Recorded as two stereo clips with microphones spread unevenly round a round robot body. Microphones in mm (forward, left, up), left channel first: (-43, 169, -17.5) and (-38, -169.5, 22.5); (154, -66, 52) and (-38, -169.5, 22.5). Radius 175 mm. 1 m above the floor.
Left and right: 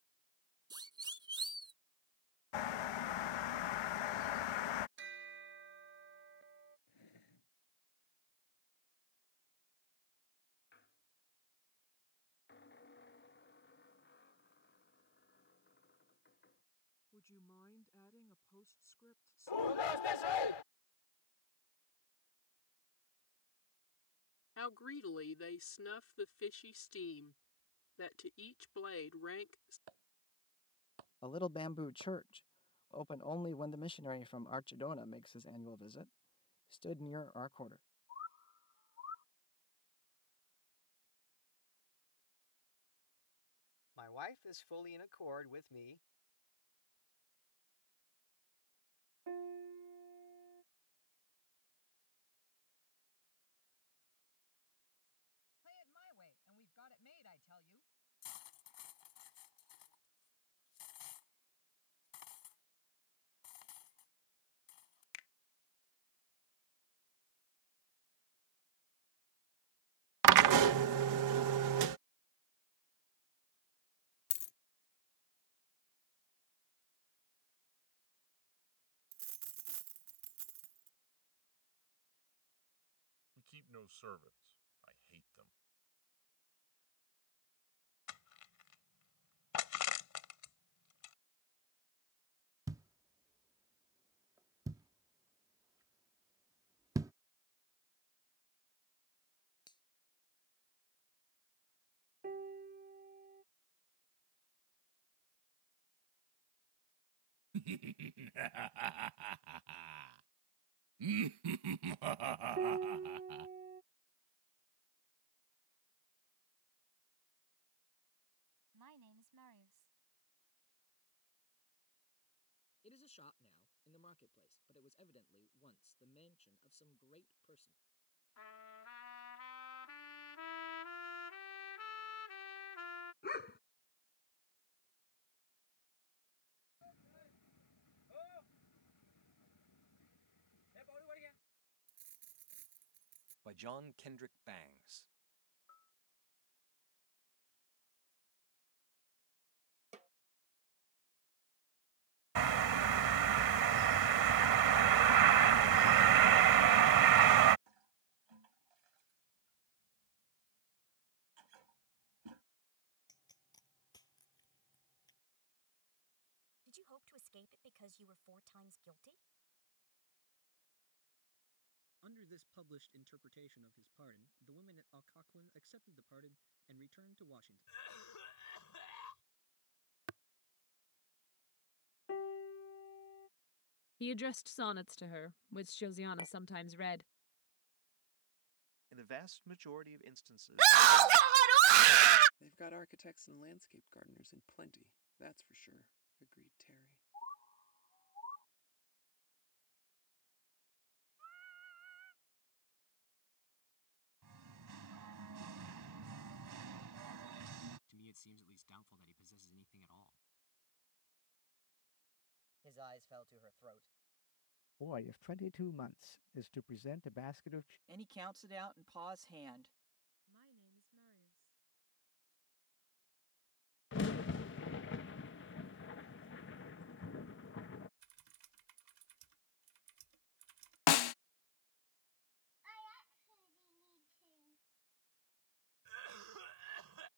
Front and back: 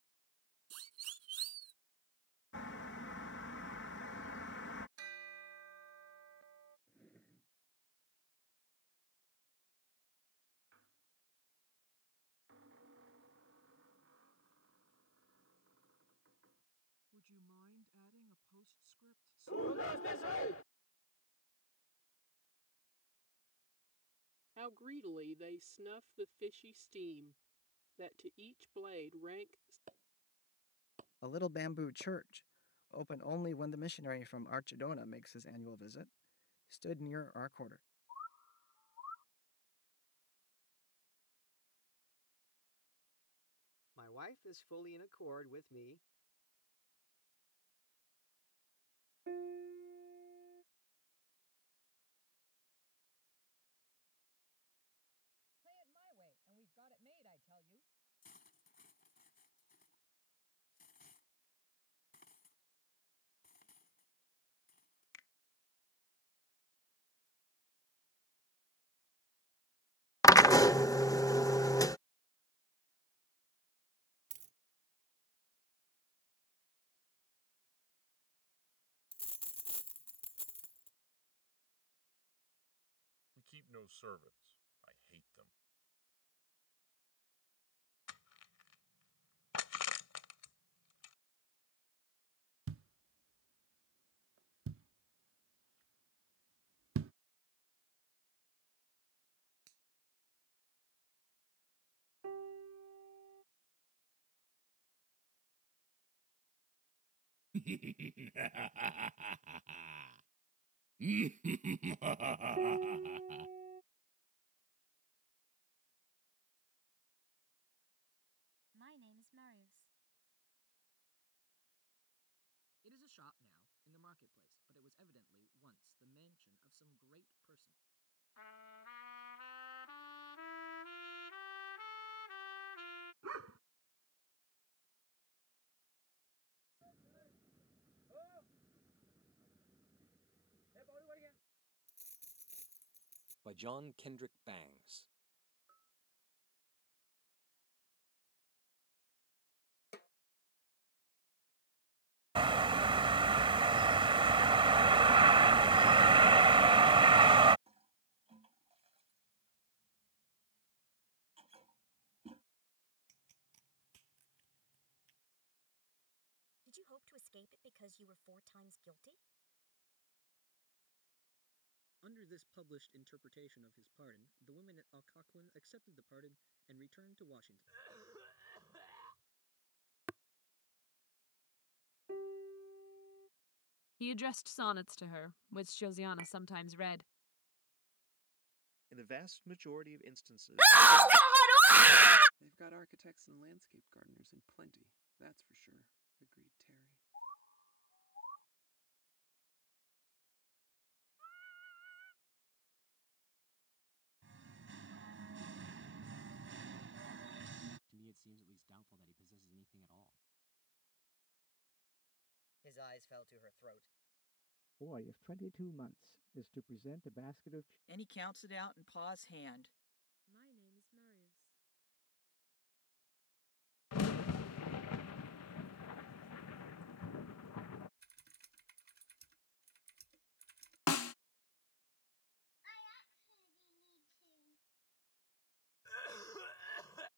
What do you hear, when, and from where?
0.7 s a siren: 170° right; by 1.7 s 165° right
2.5 s a bird: 85° left
5.0 s a bell: 145° right
6.9 s a drawer: 115° left
10.7 s a squeak: 150° left
17.1 s a woman speaking: 175° left
19.5 s a shout: 80° left
24.6 s a woman speaking: 140° left
29.9 s chopping: 95° right
31.2 s a man speaking: 35° left
38.1 s a bird: 40° left
44.0 s a man speaking: 70° left
49.3 s a piano: 115° right
55.6 s a woman speaking: 135° left
58.2 s cutlery clinking: 95° left
65.1 s a finger snap: 80° left
70.2 s a drill: 50° right
74.3 s a dropped coin: 145° left
79.1 s a dropped coin: 35° right
83.4 s a man speaking: 130° right
88.1 s crushing: 45° left
92.7 s a thud: 160° right
99.7 s a finger snap: 170° left
102.2 s a piano: 155° right
107.5 s laughter: 100° right
112.6 s a piano: 140° right
118.7 s a woman speaking: 120° right
122.8 s a man speaking: 165° left
128.4 s a trumpet: 45° left
133.2 s a dog barking: 155° left
136.8 s a shout: 125° left
141.9 s a dropped coin: 30° right
143.4 s a man speaking: 90° right
145.7 s a bell: 125° left
149.9 s a snare drum: 15° right
152.3 s a bird: 80° right
157.7 s a toilet flushing: 90° right
163.1 s a pop: 170° left
166.7 s a woman speaking: 125° right
172.0 s a man speaking: 125° right
177.7 s a cough: 125° left
180.1 s tapping: 70° right
182.1 s a piano: 145° left
184.0 s a woman speaking: 30° left
186.2 s a clink: 170° left
188.9 s a man speaking: 105° right
190.6 s a scream: 70° right
192.4 s a woman speaking: 155° left
197.1 s a bird: 15° left
201.2 s singing: 135° right
204.2 s singing: 120° right
207.9 s a man speaking: 130° left
212.6 s a man speaking: 10° right
214.8 s a man speaking: 105° left
217.9 s a man speaking: 10° right
220.3 s a woman speaking: 110° right
223.9 s a crack: 30° left
228.0 s typing on a keyboard: 110° right
230.9 s a snare drum: 60° left
232.6 s a child speaking: 5° right
235.8 s a cough: 45° right